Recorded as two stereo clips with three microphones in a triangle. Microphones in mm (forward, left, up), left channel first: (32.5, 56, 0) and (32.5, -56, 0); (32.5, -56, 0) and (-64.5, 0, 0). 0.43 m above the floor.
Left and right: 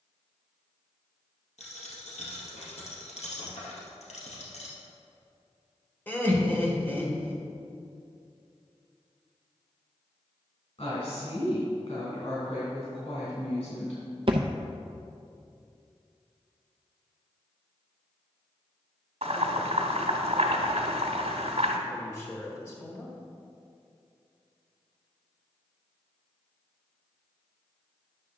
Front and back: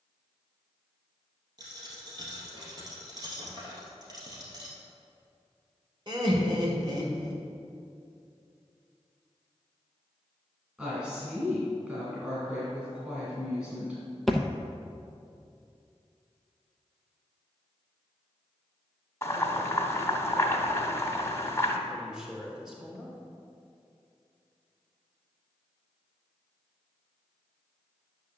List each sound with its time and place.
1.6 s a dropped coin: 95° left, 2.5 m
6.1 s laughter: 155° left, 1.8 m
10.8 s a woman speaking: 70° left, 3 m
14.3 s a thud: 120° right, 0.8 m
19.2 s boiling: 95° right, 1.3 m
21.9 s a man speaking: 75° left, 1.1 m